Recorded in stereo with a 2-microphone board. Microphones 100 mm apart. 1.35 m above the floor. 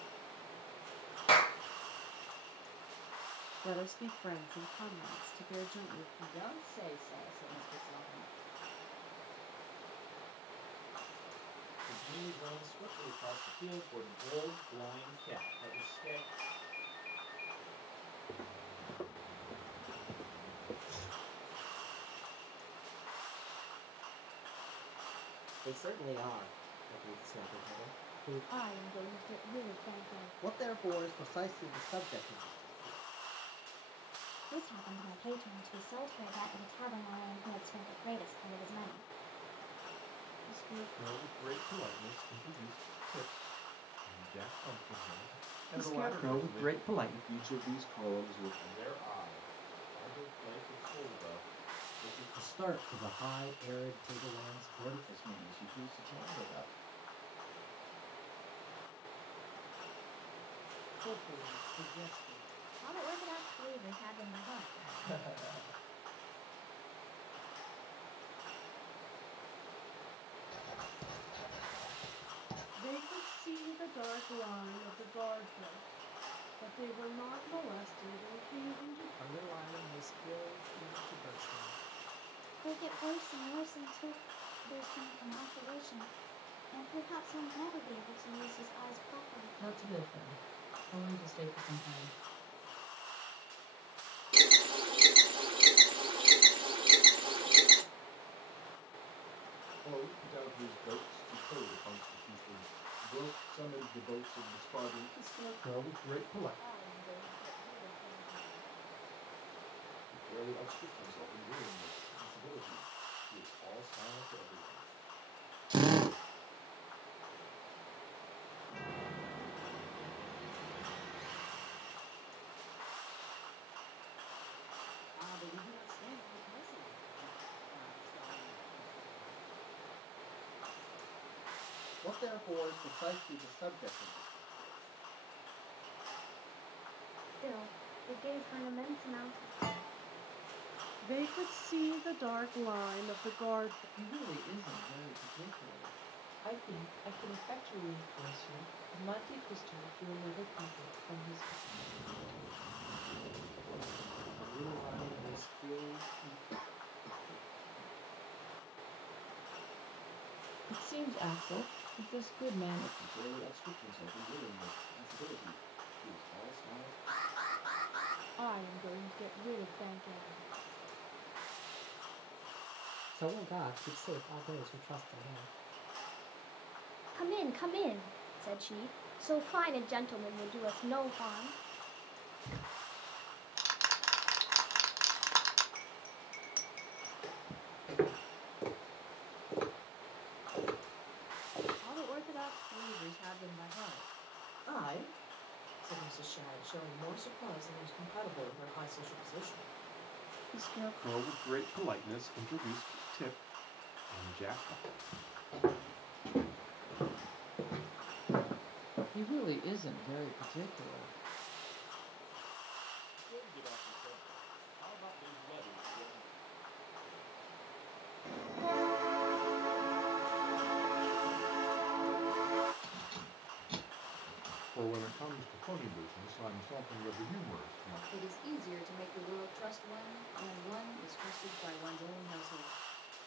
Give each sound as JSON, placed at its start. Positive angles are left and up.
{"t": 1.3, "sound": "a clap", "side_deg": 65, "distance_m": 1.3}
{"t": 3.6, "sound": "a woman speaking", "side_deg": 55, "distance_m": 0.9}
{"t": 6.2, "sound": "a woman speaking", "side_deg": 55, "distance_m": 0.8}
{"t": 11.9, "sound": "a man speaking", "side_deg": 65, "distance_m": 2.0}
{"t": 15.2, "sound": "a ringtone", "side_deg": 15, "distance_m": 1.9}
{"t": 18.3, "sound": "footsteps", "side_deg": 25, "distance_m": 2.5}
{"t": 20.9, "sound": "chopping", "side_deg": 25, "distance_m": 1.4}
{"t": 25.6, "sound": "a man speaking", "side_deg": -80, "distance_m": 0.6}
{"t": 28.5, "sound": "a woman speaking", "side_deg": 45, "distance_m": 0.6}
{"t": 30.4, "sound": "a man speaking", "side_deg": 35, "distance_m": 0.8}
{"t": 34.5, "sound": "a woman speaking", "side_deg": 50, "distance_m": 1.0}
{"t": 40.5, "sound": "a man speaking", "side_deg": -15, "distance_m": 1.2}
{"t": 45.8, "sound": "a man speaking", "side_deg": 10, "distance_m": 1.0}
{"t": 47.3, "sound": "a man speaking", "side_deg": 50, "distance_m": 1.4}
{"t": 48.6, "sound": "a man speaking", "side_deg": 40, "distance_m": 2.5}
{"t": 52.4, "sound": "a man speaking", "side_deg": -10, "distance_m": 2.0}
{"t": 55.1, "sound": "a man speaking", "side_deg": 60, "distance_m": 1.7}
{"t": 61.0, "sound": "a man speaking", "side_deg": 35, "distance_m": 0.8}
{"t": 62.8, "sound": "a woman speaking", "side_deg": -10, "distance_m": 0.6}
{"t": 64.8, "sound": "laughter", "side_deg": 20, "distance_m": 1.5}
{"t": 70.5, "sound": "writing", "side_deg": 55, "distance_m": 0.7}
{"t": 72.8, "sound": "a woman speaking", "side_deg": 30, "distance_m": 1.4}
{"t": 79.2, "sound": "a man speaking", "side_deg": 0, "distance_m": 0.6}
{"t": 82.6, "sound": "a woman speaking", "side_deg": 45, "distance_m": 1.0}
{"t": 89.6, "sound": "a woman speaking", "side_deg": 5, "distance_m": 1.4}
{"t": 94.3, "sound": "an alarm", "side_deg": -55, "distance_m": 0.6}
{"t": 99.8, "sound": "a man speaking", "side_deg": 40, "distance_m": 1.9}
{"t": 105.2, "sound": "a man speaking", "side_deg": 65, "distance_m": 1.4}
{"t": 106.6, "sound": "a woman speaking", "side_deg": 80, "distance_m": 2.0}
{"t": 110.1, "sound": "a man speaking", "side_deg": 70, "distance_m": 2.5}
{"t": 115.7, "sound": "a drill", "side_deg": -50, "distance_m": 0.6}
{"t": 118.7, "sound": "a chime", "side_deg": 0, "distance_m": 1.2}
{"t": 125.2, "sound": "a man speaking", "side_deg": 80, "distance_m": 2.0}
{"t": 132.0, "sound": "a man speaking", "side_deg": 40, "distance_m": 1.5}
{"t": 137.4, "sound": "a woman speaking", "side_deg": -20, "distance_m": 1.0}
{"t": 139.6, "sound": "a thud", "side_deg": 35, "distance_m": 1.4}
{"t": 141.0, "sound": "a woman speaking", "side_deg": -30, "distance_m": 0.6}
{"t": 144.0, "sound": "a woman speaking", "side_deg": -20, "distance_m": 0.9}
{"t": 146.4, "sound": "a woman speaking", "side_deg": 55, "distance_m": 2.5}
{"t": 151.6, "sound": "snoring", "side_deg": 65, "distance_m": 3.0}
{"t": 154.4, "sound": "a man speaking", "side_deg": 20, "distance_m": 1.3}
{"t": 156.5, "sound": "a cough", "side_deg": 60, "distance_m": 2.0}
{"t": 160.7, "sound": "a woman speaking", "side_deg": 65, "distance_m": 0.6}
{"t": 163.0, "sound": "a man speaking", "side_deg": 50, "distance_m": 0.9}
{"t": 167.1, "sound": "an alarm", "side_deg": 50, "distance_m": 1.5}
{"t": 168.4, "sound": "a woman speaking", "side_deg": -60, "distance_m": 0.6}
{"t": 173.2, "sound": "a man speaking", "side_deg": -70, "distance_m": 0.6}
{"t": 177.2, "sound": "a woman speaking", "side_deg": -10, "distance_m": 0.7}
{"t": 182.5, "sound": "ticking", "side_deg": -30, "distance_m": 0.6}
{"t": 185.8, "sound": "cutlery clinking", "side_deg": -15, "distance_m": 0.9}
{"t": 187.2, "sound": "footsteps", "side_deg": -10, "distance_m": 1.3}
{"t": 188.6, "sound": "tapping", "side_deg": 15, "distance_m": 1.8}
{"t": 191.8, "sound": "a woman speaking", "side_deg": 0, "distance_m": 1.0}
{"t": 194.7, "sound": "a woman speaking", "side_deg": 60, "distance_m": 2.5}
{"t": 200.5, "sound": "a man speaking", "side_deg": 10, "distance_m": 1.1}
{"t": 204.8, "sound": "footsteps", "side_deg": 5, "distance_m": 1.9}
{"t": 209.1, "sound": "a woman speaking", "side_deg": 50, "distance_m": 0.8}
{"t": 213.2, "sound": "a man speaking", "side_deg": 80, "distance_m": 0.8}
{"t": 218.2, "sound": "a bell", "side_deg": -35, "distance_m": 0.6}
{"t": 222.8, "sound": "keys jangling", "side_deg": -60, "distance_m": 0.9}
{"t": 224.8, "sound": "a man speaking", "side_deg": 30, "distance_m": 1.0}
{"t": 228.1, "sound": "a woman speaking", "side_deg": 0, "distance_m": 1.4}